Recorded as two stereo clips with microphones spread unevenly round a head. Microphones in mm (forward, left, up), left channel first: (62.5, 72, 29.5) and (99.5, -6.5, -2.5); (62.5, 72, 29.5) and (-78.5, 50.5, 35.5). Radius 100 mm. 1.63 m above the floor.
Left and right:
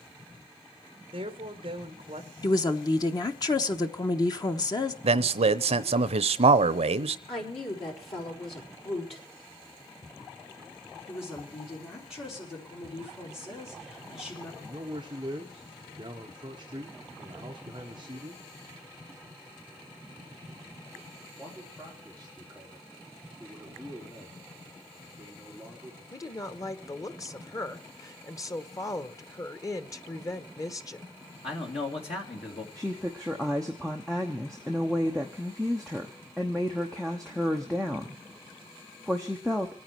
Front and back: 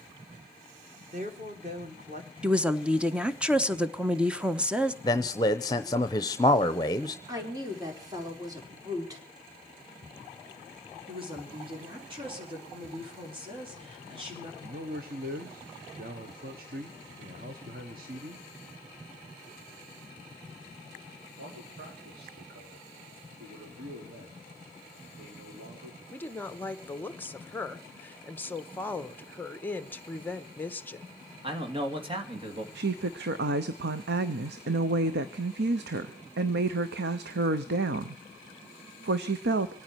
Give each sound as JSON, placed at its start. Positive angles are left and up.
{"t": 1.1, "sound": "a woman speaking", "azimuth_deg": -115, "distance_m": 1.7}
{"t": 2.4, "sound": "a woman speaking", "azimuth_deg": 110, "distance_m": 1.0}
{"t": 5.0, "sound": "a man speaking", "azimuth_deg": -65, "distance_m": 0.7}
{"t": 7.3, "sound": "a woman speaking", "azimuth_deg": 125, "distance_m": 4.0}
{"t": 11.1, "sound": "a woman speaking", "azimuth_deg": 135, "distance_m": 4.0}
{"t": 14.6, "sound": "a man speaking", "azimuth_deg": -125, "distance_m": 1.0}
{"t": 21.4, "sound": "a man speaking", "azimuth_deg": -165, "distance_m": 3.0}
{"t": 26.1, "sound": "a woman speaking", "azimuth_deg": 85, "distance_m": 1.1}
{"t": 31.4, "sound": "a man speaking", "azimuth_deg": 135, "distance_m": 3.0}
{"t": 32.8, "sound": "a woman speaking", "azimuth_deg": -160, "distance_m": 0.7}